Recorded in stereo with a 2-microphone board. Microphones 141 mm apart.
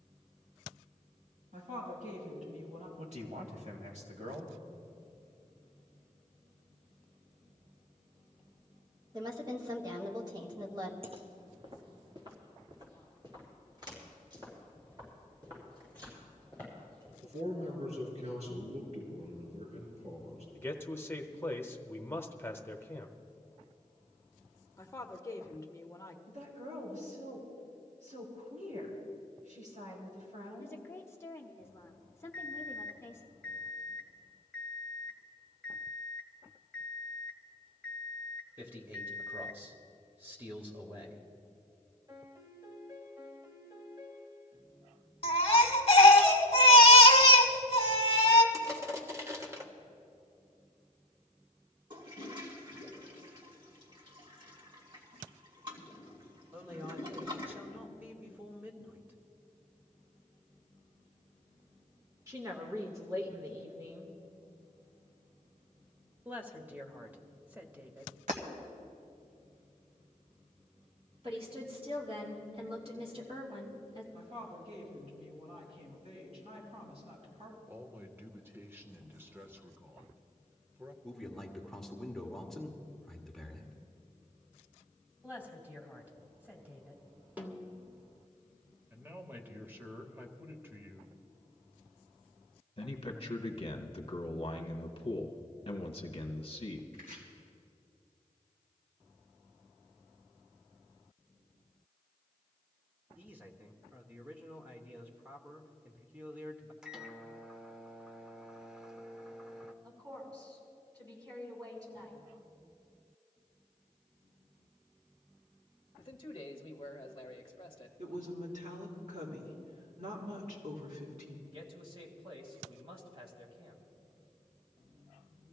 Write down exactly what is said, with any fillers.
My father gave him to me when I... What do you want of him? Asked the girl. There must have been some damnable taint in the blood. The four members of council looked at one another and paused. To get to a safe place, we must pass their camp. My father gave him to me when I... That girl was so... so queer. She sighed with a frown. There's a great stirring in Islam. Something moving on the face... fifty-eight across. Steals away. Only I think it shall not be before midnight. She never reads late in the evening. Bless her dear heart, said David. But he stood still then and looked at Mister Irwin as... My father gave him to me when I came of age, and I promised not to part. All my dubitation and distress were gone. For I... Move your light across the window, Watson, cried the baronet. Bless her dear heart, said David. And now, my dear sir, I put it to you. Then he pictured again the girl lying in the pool, and once again the sea. These, I think, are the original ideas proper and peculiar to... A corpse, to be carried away tonight. Within two days, we were, as Larry expressed it. It was a metallic cubby, not much over fifteen. To get to a safe place, we must pass their camp.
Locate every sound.
1.5 s a woman speaking: 80° right, 5.5 m
3.0 s a man speaking: 60° right (ahead or behind), 1.9 m
9.1 s a woman speaking: 30° right (ahead or behind), 1.7 m
11.0 s footsteps: 45° right (ahead or behind), 1.0 m; by 17.1 s 30° right (ahead or behind), 10.5 m
17.2 s a man speaking: 60° right (ahead or behind), 5.5 m
20.6 s a man speaking: 15° left (ahead or behind), 1.1 m
24.8 s a woman speaking: 25° left (ahead or behind), 1.0 m
26.3 s a woman speaking: 70° right (ahead or behind), 4.5 m
30.6 s a woman speaking: 20° left (ahead or behind), 0.8 m
32.3 s an alarm clock: 5° left (ahead or behind), 1.1 m
38.6 s a man speaking: 15° right (ahead or behind), 1.3 m
42.1 s a piano: 30° right (ahead or behind), 1.3 m
45.2 s a baby crying: 45° left (ahead or behind), 1.4 m
48.5 s crushing: 25° right (ahead or behind), 1.4 m
51.9 s a toilet flushing: 40° right (ahead or behind), 2 m
56.5 s a woman speaking: 15° right (ahead or behind), 1.5 m
62.3 s a woman speaking: 25° right (ahead or behind), 1.1 m
66.2 s a woman speaking: 15° right (ahead or behind), 1.2 m
68.3 s breaking glass: 70° right (ahead or behind), 1.3 m
71.2 s a woman speaking: 50° right (ahead or behind), 3.5 m
74.1 s a woman speaking: 50° right (ahead or behind), 5 m
77.7 s a man speaking: 15° right (ahead or behind), 1.0 m
81.0 s a man speaking: 5° left (ahead or behind), 1.3 m
85.2 s a woman speaking: 10° right (ahead or behind), 3 m
87.4 s a snare drum: 15° right (ahead or behind), 1.4 m
88.9 s a man speaking: 15° right (ahead or behind), 1.2 m
92.8 s a man speaking: 45° left (ahead or behind), 1.2 m
96.9 s chopping: 80° right, 3 m
103.2 s a man speaking: 15° right (ahead or behind), 1.2 m
106.8 s a microwave: 5° right (ahead or behind), 0.8 m
109.8 s a woman speaking: 30° right (ahead or behind), 5.5 m
116.0 s a man speaking: 35° left (ahead or behind), 1.3 m
118.0 s a woman speaking: 65° right (ahead or behind), 3.5 m
121.5 s a man speaking: 40° right (ahead or behind), 2.5 m